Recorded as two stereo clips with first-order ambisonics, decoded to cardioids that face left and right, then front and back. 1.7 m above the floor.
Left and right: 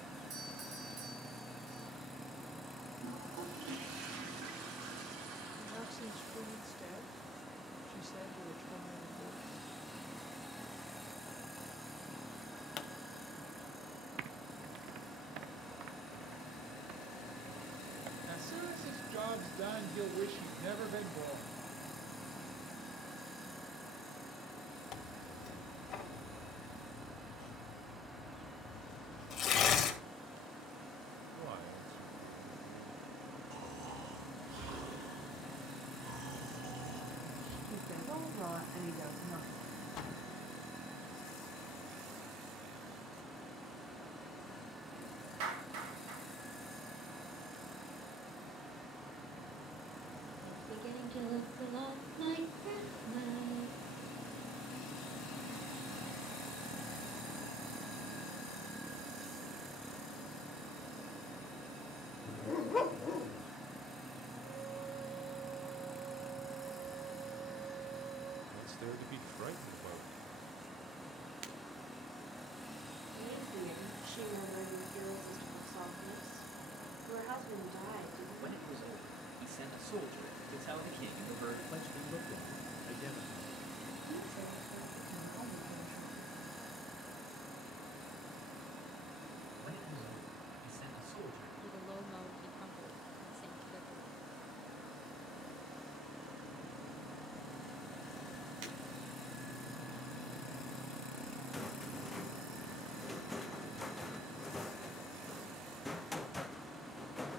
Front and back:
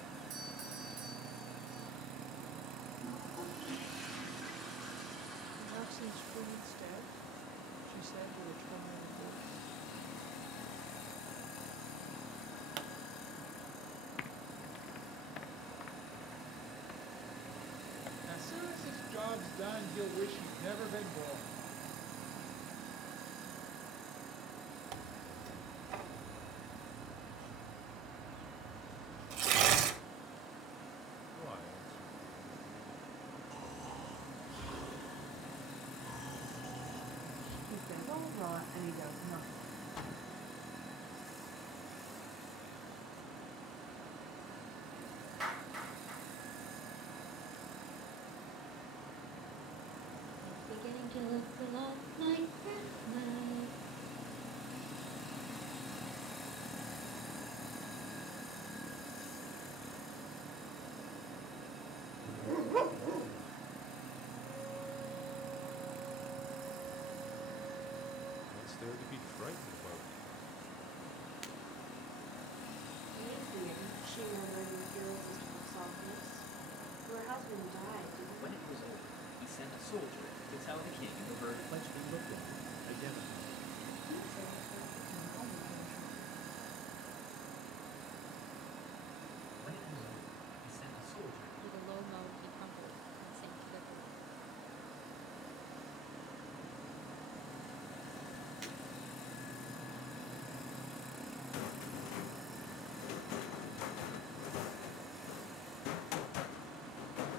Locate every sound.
0.3 s a doorbell: 135° right, 5 m
3.0 s a toilet flushing: 90° right, 4.5 m
5.6 s a woman speaking: 175° right, 1.2 m
12.8 s a pop: 140° left, 0.9 m
14.2 s typing on a keyboard: 55° right, 0.7 m
18.3 s a woman speaking: 115° right, 2 m
24.9 s tearing paper: 150° left, 2.5 m
31.4 s a man speaking: 90° right, 0.5 m
33.5 s snoring: 105° right, 8 m
37.7 s a woman speaking: 155° right, 1.5 m
39.9 s a door slam: 55° left, 1.6 m
45.4 s a clap: 95° right, 6.5 m
50.4 s singing: 140° right, 3.5 m
62.2 s a dog barking: 145° left, 1.5 m
64.4 s a flute: 125° right, 2.0 m
68.5 s a man speaking: 75° right, 0.8 m
71.4 s breaking glass: 100° right, 1.6 m
73.1 s a woman speaking: 120° right, 5.5 m
78.4 s a man speaking: 55° right, 3 m
81.7 s a man speaking: 160° left, 1.3 m
84.0 s a woman speaking: 105° right, 7 m
89.6 s a man speaking: 90° right, 6.5 m
91.6 s a woman speaking: straight behind, 0.6 m
98.6 s breaking glass: 95° right, 8 m
101.5 s a rattle: 5° left, 0.6 m